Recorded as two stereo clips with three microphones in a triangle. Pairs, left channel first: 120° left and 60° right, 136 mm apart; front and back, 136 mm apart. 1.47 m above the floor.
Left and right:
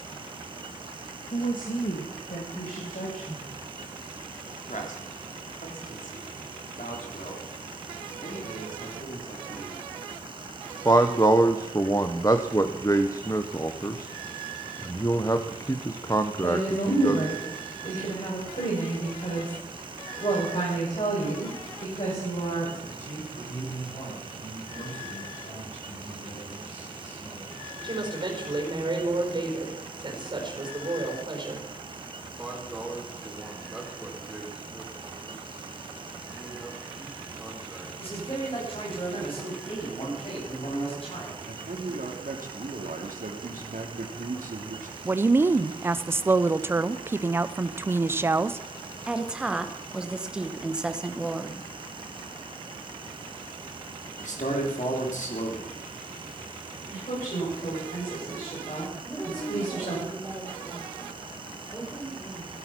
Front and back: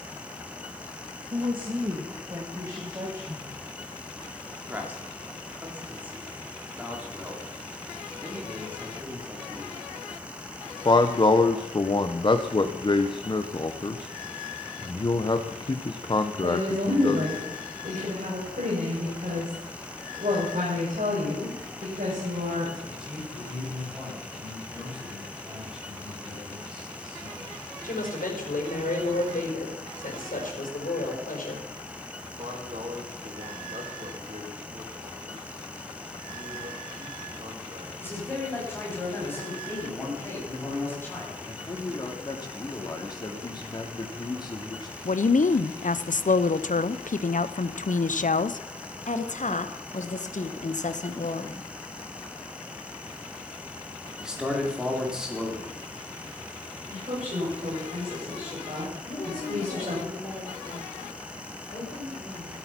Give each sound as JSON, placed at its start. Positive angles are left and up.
{"t": 1.3, "sound": "a woman speaking", "azimuth_deg": 135, "distance_m": 1.6}
{"t": 4.7, "sound": "a man speaking", "azimuth_deg": 100, "distance_m": 4.0}
{"t": 10.8, "sound": "a man speaking", "azimuth_deg": 55, "distance_m": 0.9}
{"t": 16.4, "sound": "a woman speaking", "azimuth_deg": 155, "distance_m": 6.0}
{"t": 22.9, "sound": "a man speaking", "azimuth_deg": 95, "distance_m": 9.0}
{"t": 27.8, "sound": "a woman speaking", "azimuth_deg": -5, "distance_m": 5.0}
{"t": 32.4, "sound": "a man speaking", "azimuth_deg": -145, "distance_m": 3.0}
{"t": 38.0, "sound": "a man speaking", "azimuth_deg": 75, "distance_m": 7.5}
{"t": 41.5, "sound": "a man speaking", "azimuth_deg": -60, "distance_m": 3.0}
{"t": 45.0, "sound": "a woman speaking", "azimuth_deg": 15, "distance_m": 0.7}
{"t": 49.1, "sound": "a woman speaking", "azimuth_deg": 25, "distance_m": 1.4}
{"t": 54.2, "sound": "a man speaking", "azimuth_deg": 95, "distance_m": 4.0}
{"t": 56.9, "sound": "a woman speaking", "azimuth_deg": 140, "distance_m": 7.5}
{"t": 59.0, "sound": "a woman speaking", "azimuth_deg": 45, "distance_m": 4.5}